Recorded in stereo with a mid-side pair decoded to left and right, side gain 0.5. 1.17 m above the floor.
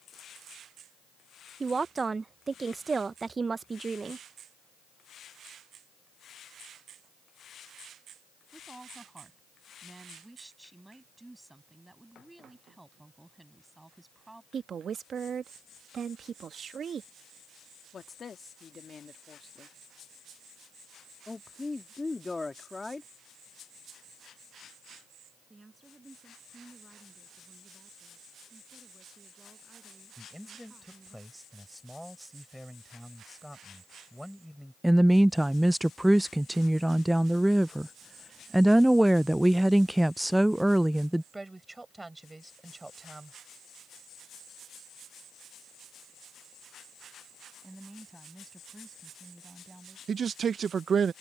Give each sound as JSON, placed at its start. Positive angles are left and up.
{"t": 1.6, "sound": "a woman speaking", "azimuth_deg": -30}
{"t": 8.5, "sound": "a woman speaking", "azimuth_deg": -10}
{"t": 14.5, "sound": "a woman speaking", "azimuth_deg": -45}
{"t": 17.9, "sound": "a woman speaking", "azimuth_deg": 40}
{"t": 21.3, "sound": "a man speaking", "azimuth_deg": 15}
{"t": 25.5, "sound": "a woman speaking", "azimuth_deg": -20}
{"t": 30.2, "sound": "a man speaking", "azimuth_deg": 0}
{"t": 34.8, "sound": "a woman speaking", "azimuth_deg": -5}
{"t": 41.3, "sound": "a woman speaking", "azimuth_deg": -15}
{"t": 47.6, "sound": "a woman speaking", "azimuth_deg": -10}
{"t": 50.1, "sound": "a man speaking", "azimuth_deg": -45}